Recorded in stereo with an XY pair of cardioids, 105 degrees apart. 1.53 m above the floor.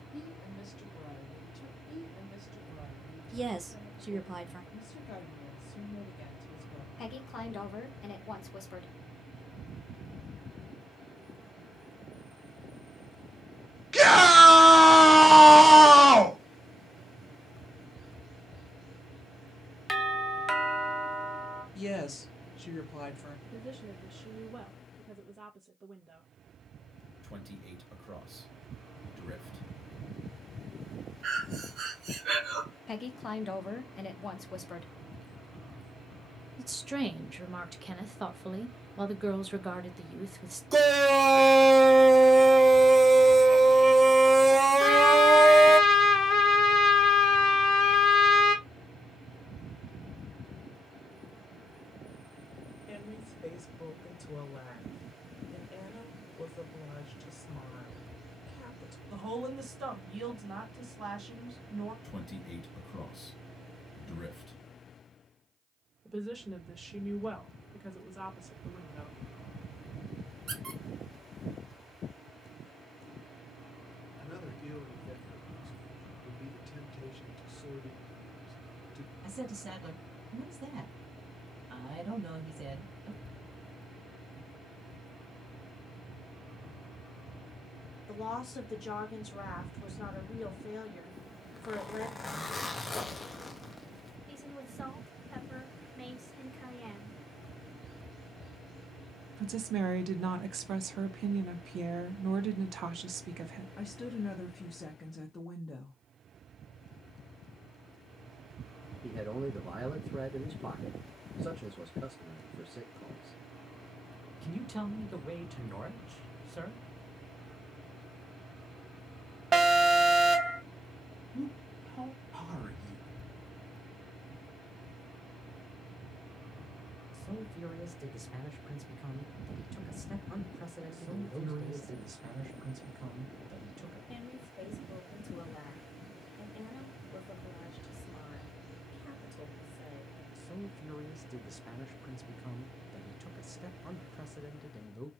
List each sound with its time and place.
0.1 s a woman speaking: 35° left, 1.0 m
1.9 s a woman speaking: 40° right, 1.3 m
3.3 s a woman speaking: 20° right, 0.5 m
4.7 s a woman speaking: 70° left, 0.6 m
7.0 s a woman speaking: 60° left, 0.8 m
13.9 s a scream: 10° right, 0.8 m
19.9 s a doorbell: 5° left, 0.6 m
21.8 s a woman speaking: 40° left, 0.6 m
23.4 s a woman speaking: 30° right, 0.5 m
27.2 s a man speaking: 35° right, 1.1 m
31.2 s breathing: 55° right, 0.7 m
32.9 s a woman speaking: 40° left, 0.6 m
36.6 s a woman speaking: 15° right, 0.6 m
40.7 s a shout: 20° right, 0.5 m
44.8 s a trumpet: 55° left, 0.9 m
52.9 s a woman speaking: 30° left, 1.1 m
59.1 s a woman speaking: 45° right, 1.3 m
62.0 s a man speaking: 30° left, 1.4 m
66.0 s a woman speaking: 15° right, 0.9 m
70.5 s a squeak: 55° right, 1.3 m
74.2 s a man speaking: 30° left, 1.0 m
79.2 s a woman speaking: 55° right, 1.5 m
88.1 s a woman speaking: 55° left, 1.0 m
91.1 s a zipper: 30° left, 0.5 m
94.3 s a woman speaking: 15° right, 0.9 m
99.4 s a woman speaking: 65° right, 0.5 m
103.8 s a woman speaking: 35° left, 0.6 m
109.0 s a man speaking: 20° right, 0.5 m
114.4 s a man speaking: 10° right, 1.0 m
119.5 s an alarm: 40° right, 0.5 m
121.3 s a man speaking: 5° right, 1.1 m
127.1 s a man speaking: 5° right, 0.9 m
130.9 s a man speaking: 55° right, 1.3 m
134.1 s a woman speaking: 45° left, 0.9 m
140.3 s a man speaking: 5° left, 0.5 m